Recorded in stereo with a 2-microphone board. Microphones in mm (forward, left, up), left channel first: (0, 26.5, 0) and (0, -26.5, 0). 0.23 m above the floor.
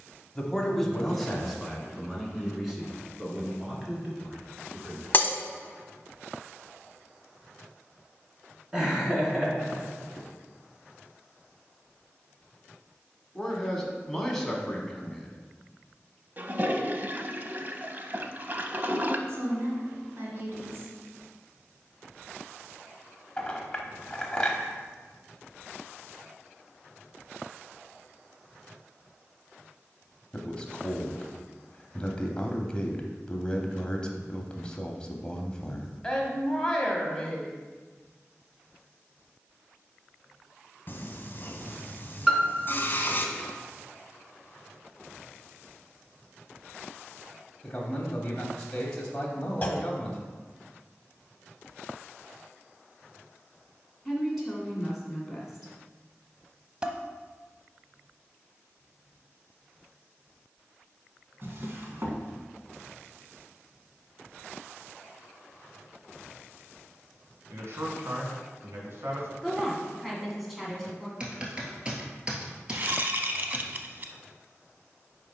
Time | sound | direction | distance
0.3 | a man speaking | 15° left (ahead or behind) | 1.2 m
5.1 | breaking glass | 35° left (ahead or behind) | 0.8 m
8.7 | laughter | 15° right (ahead or behind) | 2.5 m
13.3 | a man speaking | 5° left (ahead or behind) | 1.6 m
16.4 | a toilet flushing | 40° right (ahead or behind) | 0.5 m
19.3 | a woman speaking | 50° right (ahead or behind) | 2.5 m
23.4 | a clink | 15° left (ahead or behind) | 1.0 m
30.3 | a man speaking | 20° left (ahead or behind) | 0.9 m
36.0 | a woman speaking | 15° left (ahead or behind) | 1.5 m
40.9 | singing | 40° left (ahead or behind) | 1.2 m
42.3 | a piano | 10° right (ahead or behind) | 2.5 m
47.6 | a man speaking | 15° left (ahead or behind) | 1.2 m
49.6 | a clunk | 30° left (ahead or behind) | 0.8 m
54.0 | a woman speaking | centre (ahead or behind) | 1.9 m
56.8 | dishes clattering | 20° right (ahead or behind) | 0.8 m
61.4 | a drawer | 45° right (ahead or behind) | 1.2 m
67.5 | a man speaking | 55° right (ahead or behind) | 1.8 m
69.4 | a woman speaking | centre (ahead or behind) | 2 m
71.2 | typing on a keyboard | 20° right (ahead or behind) | 1.5 m
72.7 | a whoosh | 40° right (ahead or behind) | 0.7 m